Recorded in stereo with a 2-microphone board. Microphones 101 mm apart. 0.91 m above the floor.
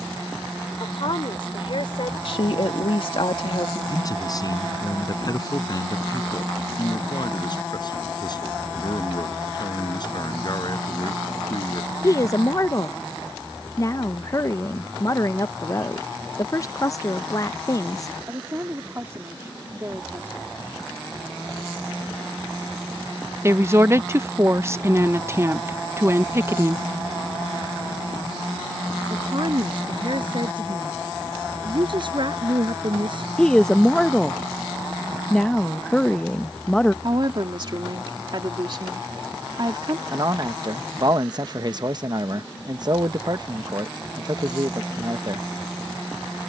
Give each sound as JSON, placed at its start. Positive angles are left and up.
{"t": 0.8, "sound": "a woman speaking", "side_deg": 60}
{"t": 2.2, "sound": "a woman speaking", "side_deg": 60}
{"t": 3.9, "sound": "a man speaking", "side_deg": 40}
{"t": 6.8, "sound": "a man speaking", "side_deg": 45}
{"t": 12.0, "sound": "a woman speaking", "side_deg": 35}
{"t": 18.3, "sound": "a woman speaking", "side_deg": -30}
{"t": 23.4, "sound": "a woman speaking", "side_deg": -25}
{"t": 29.1, "sound": "a woman speaking", "side_deg": -55}
{"t": 33.4, "sound": "a woman speaking", "side_deg": 10}
{"t": 37.0, "sound": "a woman speaking", "side_deg": -50}
{"t": 40.1, "sound": "a man speaking", "side_deg": -45}